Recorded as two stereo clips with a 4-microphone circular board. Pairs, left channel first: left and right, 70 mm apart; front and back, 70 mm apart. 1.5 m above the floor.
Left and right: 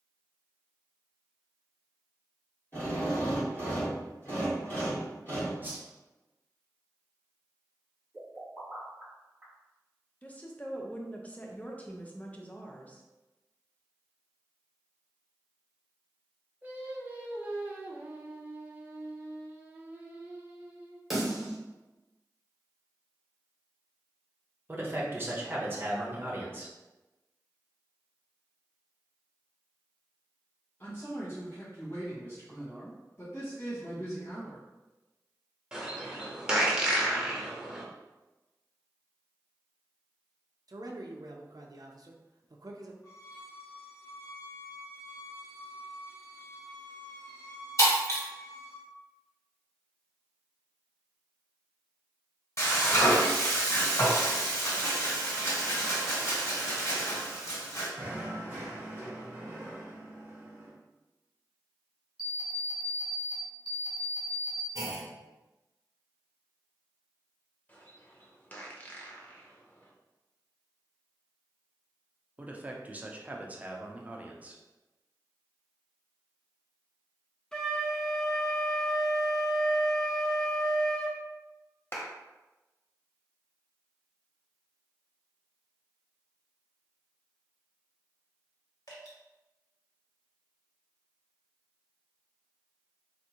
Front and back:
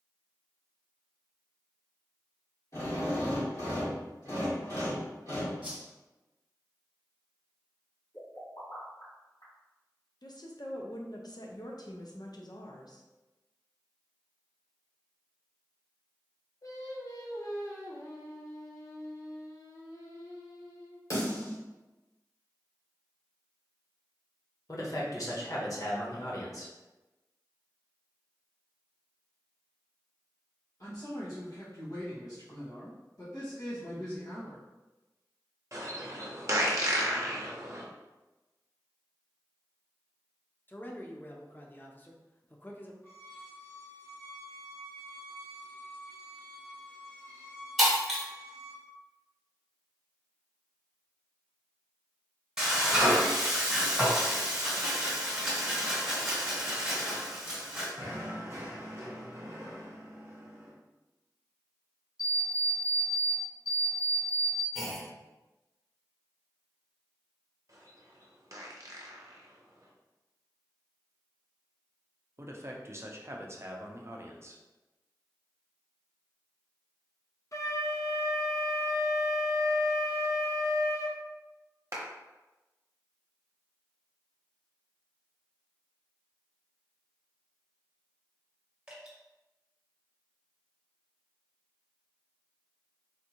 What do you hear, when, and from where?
2.7 s a drill: 30° left, 2.0 m
5.6 s a whoosh: 125° right, 1.5 m
8.1 s a pop: 15° right, 2.0 m
10.2 s a woman speaking: 20° left, 0.6 m
16.6 s singing: 25° right, 0.7 m
21.1 s a snare drum: 5° right, 1.6 m
24.7 s a man speaking: 35° right, 0.9 m
30.8 s a man speaking: 35° left, 1.1 m
35.7 s a bird: 160° right, 0.7 m
40.7 s a man speaking: 60° right, 0.5 m
43.0 s a violin: 55° left, 1.2 m
47.8 s breaking glass: 90° left, 1.6 m
52.6 s frying: 100° left, 1.8 m
58.0 s knocking: 140° right, 0.8 m
62.2 s an alarm clock: 20° right, 1.3 m
64.8 s a clunk: 80° right, 0.8 m
67.7 s a bird: 150° left, 0.6 m
72.4 s a man speaking: 150° right, 0.5 m
77.5 s a flute: 10° left, 0.5 m
81.9 s a clap: 140° left, 0.9 m
88.9 s dripping: 105° left, 1.4 m